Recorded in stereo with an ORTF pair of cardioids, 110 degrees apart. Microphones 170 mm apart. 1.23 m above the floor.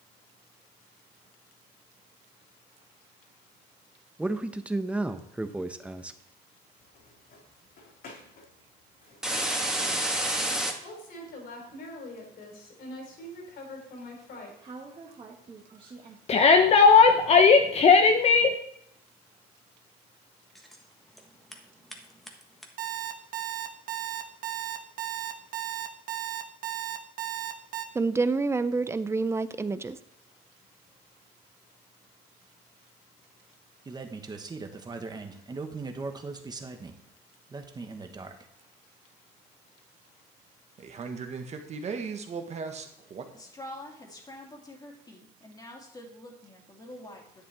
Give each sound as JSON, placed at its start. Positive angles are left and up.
{"t": 4.2, "sound": "a man speaking", "azimuth_deg": -5, "distance_m": 0.8}
{"t": 6.8, "sound": "footsteps", "azimuth_deg": 65, "distance_m": 4.0}
{"t": 9.2, "sound": "a hiss", "azimuth_deg": -5, "distance_m": 1.4}
{"t": 10.8, "sound": "a woman speaking", "azimuth_deg": 65, "distance_m": 4.0}
{"t": 14.6, "sound": "a woman speaking", "azimuth_deg": -30, "distance_m": 1.6}
{"t": 16.3, "sound": "a shout", "azimuth_deg": 40, "distance_m": 0.8}
{"t": 20.6, "sound": "scissors", "azimuth_deg": 0, "distance_m": 1.5}
{"t": 22.8, "sound": "an alarm clock", "azimuth_deg": -55, "distance_m": 1.0}
{"t": 27.9, "sound": "a woman speaking", "azimuth_deg": -15, "distance_m": 0.5}
{"t": 33.9, "sound": "a man speaking", "azimuth_deg": -25, "distance_m": 1.3}
{"t": 40.8, "sound": "a man speaking", "azimuth_deg": -40, "distance_m": 1.5}
{"t": 43.3, "sound": "a woman speaking", "azimuth_deg": 20, "distance_m": 2.5}